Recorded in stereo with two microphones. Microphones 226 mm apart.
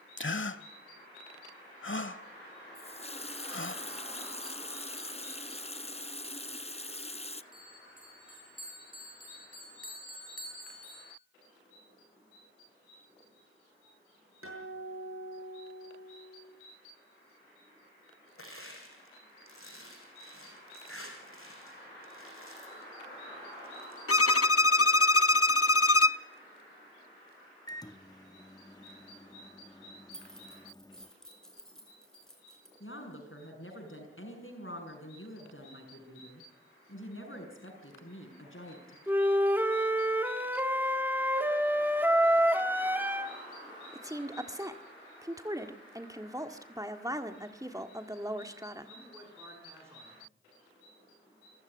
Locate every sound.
0.2 s a gasp: 60° left (ahead or behind), 0.8 m
2.8 s a running tap: 30° left (ahead or behind), 0.5 m
7.5 s a bell: 80° left, 9 m
14.4 s a guitar: 80° right, 8.5 m
18.4 s crushing: 70° left (ahead or behind), 6 m
24.1 s a violin: 90° left, 0.5 m
27.7 s a microwave: 15° left (ahead or behind), 0.8 m
30.1 s keys jangling: 5° left (ahead or behind), 5 m
32.8 s a woman speaking: 65° left (ahead or behind), 6 m
39.1 s a flute: 10° right (ahead or behind), 1.7 m
43.9 s a woman speaking: 15° right (ahead or behind), 1.7 m
48.9 s a man speaking: 10° right (ahead or behind), 9 m